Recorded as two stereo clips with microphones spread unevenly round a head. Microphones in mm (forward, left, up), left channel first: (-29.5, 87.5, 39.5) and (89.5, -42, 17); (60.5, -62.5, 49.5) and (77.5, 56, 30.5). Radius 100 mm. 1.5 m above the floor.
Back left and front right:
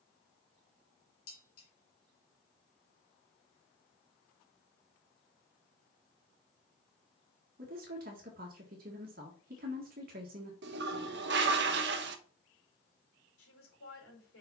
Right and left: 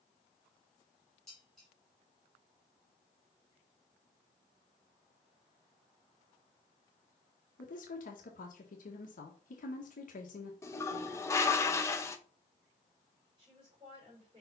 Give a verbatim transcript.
With this grotesque apostrophe to himself, he commenced retracing... She was quite unfit.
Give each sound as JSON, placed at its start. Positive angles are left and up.
{"t": 1.3, "sound": "dishes clattering", "azimuth_deg": 175, "distance_m": 2.0}
{"t": 7.6, "sound": "a woman speaking", "azimuth_deg": -95, "distance_m": 1.6}
{"t": 10.6, "sound": "a toilet flushing", "azimuth_deg": -45, "distance_m": 0.9}
{"t": 13.4, "sound": "a woman speaking", "azimuth_deg": 150, "distance_m": 4.0}